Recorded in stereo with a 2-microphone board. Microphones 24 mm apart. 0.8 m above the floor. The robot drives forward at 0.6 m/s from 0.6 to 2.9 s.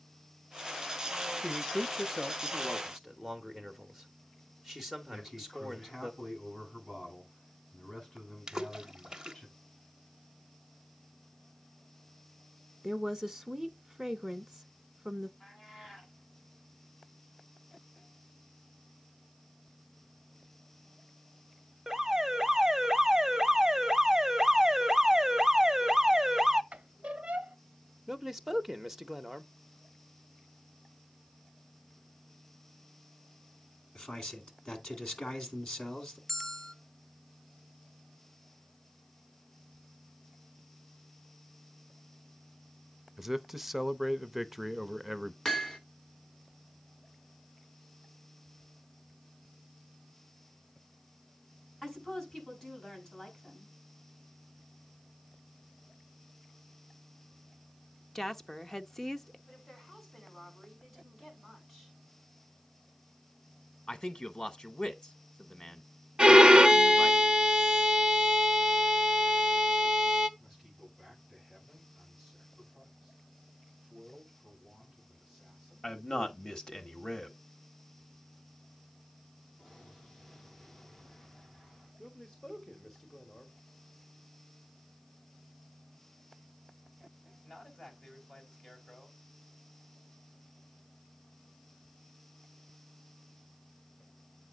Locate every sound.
1.4 s a man speaking: 10° right (ahead or behind), 0.8 m; by 6.1 s 5° right (ahead or behind), 1.4 m
5.1 s a man speaking: 30° left (ahead or behind), 6.5 m
8.5 s a splash: 25° right (ahead or behind), 0.6 m
12.8 s a woman speaking: 20° right (ahead or behind), 0.7 m
15.4 s a cat meowing: 25° left (ahead or behind), 6.5 m
21.9 s an alarm: 20° right (ahead or behind), 0.5 m
26.7 s a squeak: 55° right (ahead or behind), 0.6 m
28.1 s a man speaking: 10° right (ahead or behind), 0.6 m
34.0 s a man speaking: 35° left (ahead or behind), 2 m
36.3 s a bell: 10° left (ahead or behind), 0.6 m
43.2 s a man speaking: 10° right (ahead or behind), 0.5 m
45.5 s hammering: 10° left (ahead or behind), 1.3 m
51.8 s a woman speaking: 25° left (ahead or behind), 6 m
58.1 s a woman speaking: 20° left (ahead or behind), 0.6 m
59.5 s a woman speaking: 10° left (ahead or behind), 7 m
63.9 s a man speaking: 35° left (ahead or behind), 0.8 m
66.2 s a violin: 30° right (ahead or behind), 0.7 m
70.4 s a man speaking: 15° left (ahead or behind), 6.5 m
75.8 s a man speaking: 35° left (ahead or behind), 1.1 m
79.6 s an explosion: 25° left (ahead or behind), 7 m
82.0 s a man speaking: 15° left (ahead or behind), 1.6 m
87.4 s a man speaking: 20° left (ahead or behind), 4 m